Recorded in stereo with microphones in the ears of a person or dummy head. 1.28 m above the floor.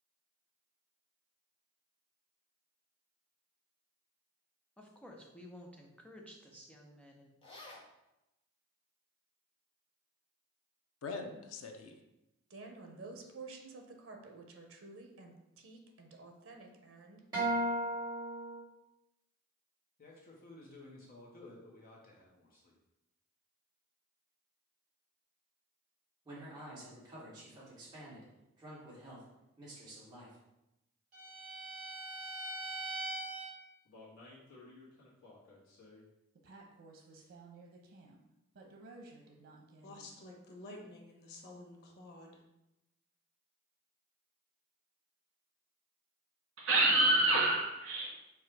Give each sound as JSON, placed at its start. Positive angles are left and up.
{"t": 4.8, "sound": "a woman speaking", "side_deg": 5, "distance_m": 0.7}
{"t": 7.4, "sound": "a zipper", "side_deg": 30, "distance_m": 0.8}
{"t": 11.0, "sound": "a man speaking", "side_deg": 80, "distance_m": 0.7}
{"t": 12.5, "sound": "a woman speaking", "side_deg": -70, "distance_m": 0.9}
{"t": 17.3, "sound": "a guitar", "side_deg": -25, "distance_m": 2.0}
{"t": 20.0, "sound": "a man speaking", "side_deg": 45, "distance_m": 1.0}
{"t": 26.2, "sound": "a man speaking", "side_deg": -25, "distance_m": 1.8}
{"t": 31.1, "sound": "a violin", "side_deg": -40, "distance_m": 1.9}
{"t": 33.9, "sound": "a man speaking", "side_deg": 75, "distance_m": 1.4}
{"t": 36.4, "sound": "a woman speaking", "side_deg": -75, "distance_m": 0.7}
{"t": 39.8, "sound": "a woman speaking", "side_deg": 60, "distance_m": 1.1}
{"t": 46.6, "sound": "a scream", "side_deg": -70, "distance_m": 2.5}